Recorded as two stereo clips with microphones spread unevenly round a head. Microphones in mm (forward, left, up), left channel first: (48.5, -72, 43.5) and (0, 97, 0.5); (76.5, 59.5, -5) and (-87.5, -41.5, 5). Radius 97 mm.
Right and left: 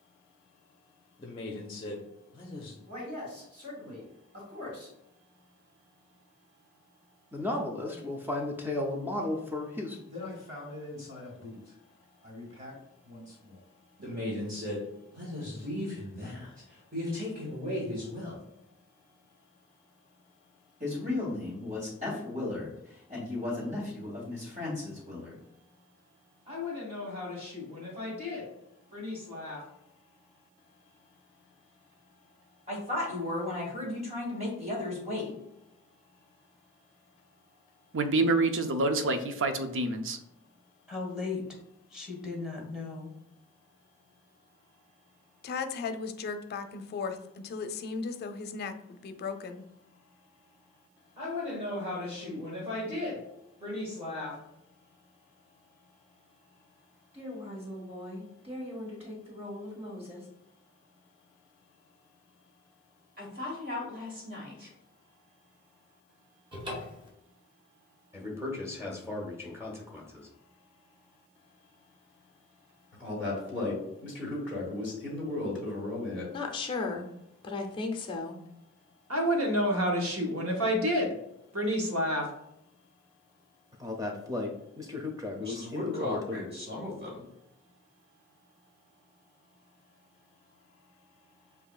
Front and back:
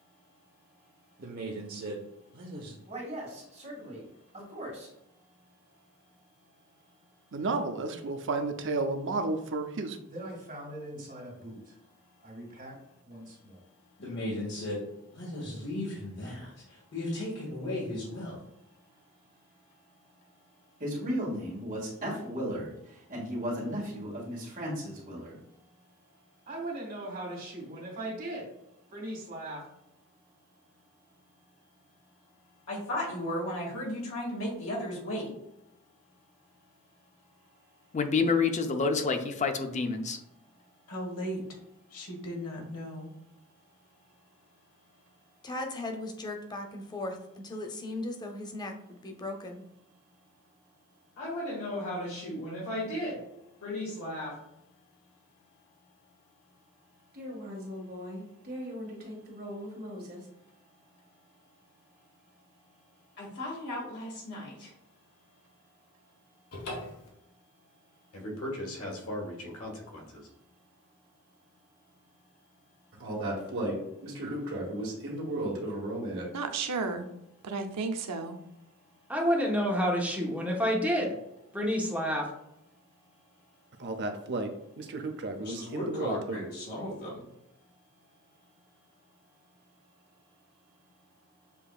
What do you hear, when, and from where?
1.2 s a man speaking: 120° right, 0.7 m
2.9 s a man speaking: 155° left, 2 m
7.3 s a man speaking: 170° right, 0.6 m
10.1 s a man speaking: 165° left, 2.5 m
14.0 s a man speaking: 60° left, 1.6 m
20.8 s a man speaking: 165° left, 1.9 m
26.5 s a woman speaking: 165° left, 2 m
32.7 s a woman speaking: 50° left, 1.9 m
37.9 s a man speaking: 90° left, 0.5 m
40.9 s a woman speaking: 15° left, 1.4 m
45.4 s a woman speaking: 40° right, 0.5 m
51.2 s a woman speaking: 45° left, 1.9 m
57.1 s a woman speaking: 170° left, 1.8 m
63.2 s a woman speaking: 65° left, 2 m
66.5 s a cupboard door: 40° left, 1.4 m
68.1 s a man speaking: 25° left, 1.5 m
72.9 s a man speaking: 170° right, 1.6 m
76.3 s a woman speaking: 140° right, 0.6 m
79.1 s a woman speaking: 130° left, 1.0 m
83.7 s a man speaking: 175° left, 0.7 m
85.4 s a man speaking: 70° left, 2.5 m